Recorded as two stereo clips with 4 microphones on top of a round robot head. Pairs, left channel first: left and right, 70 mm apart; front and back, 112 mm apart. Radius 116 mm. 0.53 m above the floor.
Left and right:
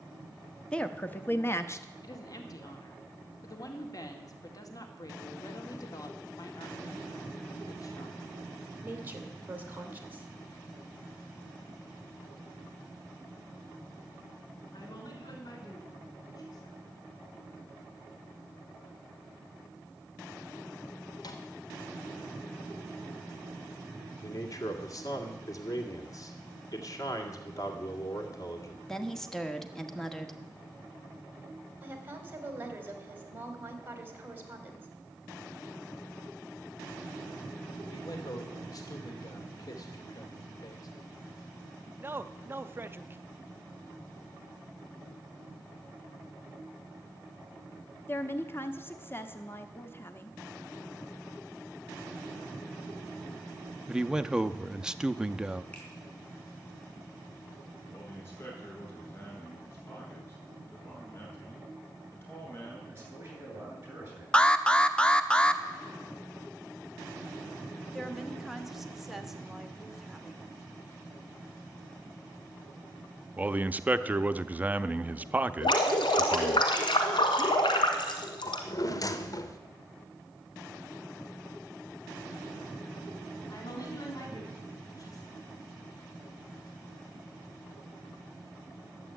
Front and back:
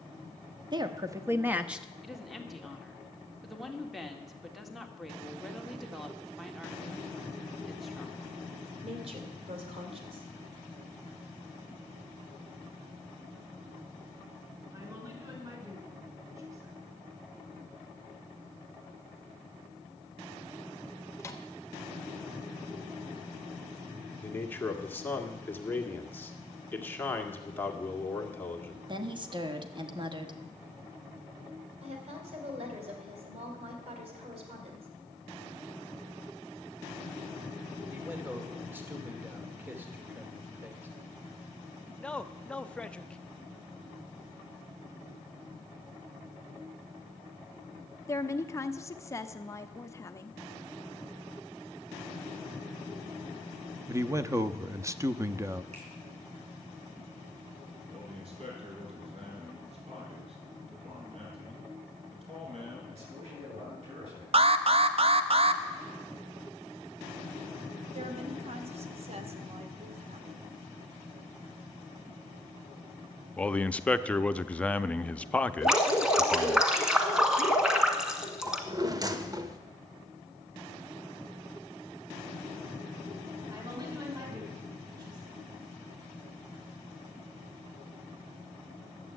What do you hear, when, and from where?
0.7 s a woman speaking: 160° left, 1.2 m; by 1.9 s 95° left, 1.2 m
2.0 s a woman speaking: 90° left, 2 m
8.8 s a woman speaking: 150° right, 3 m
14.7 s a woman speaking: 120° left, 5 m
21.2 s a microwave: 65° left, 1.5 m
24.2 s a man speaking: 70° left, 1.9 m
28.9 s a woman speaking: 170° left, 1.6 m
31.8 s a woman speaking: 150° right, 3 m
37.9 s a man speaking: 110° left, 2.5 m
42.0 s a man speaking: 75° right, 0.7 m
48.1 s a woman speaking: 50° left, 1.1 m
53.9 s a man speaking: 160° right, 0.7 m
55.7 s a finger snap: 165° left, 4.5 m
57.9 s a man speaking: 145° left, 7.5 m
62.9 s a man speaking: 150° right, 9 m
64.3 s an alarm: 165° left, 1.0 m
67.9 s a woman speaking: 175° right, 2.0 m
73.4 s a man speaking: 65° right, 0.6 m
75.6 s dripping: 95° left, 1.7 m
78.5 s a drawer: 125° left, 1.2 m
83.5 s a woman speaking: 125° left, 5.5 m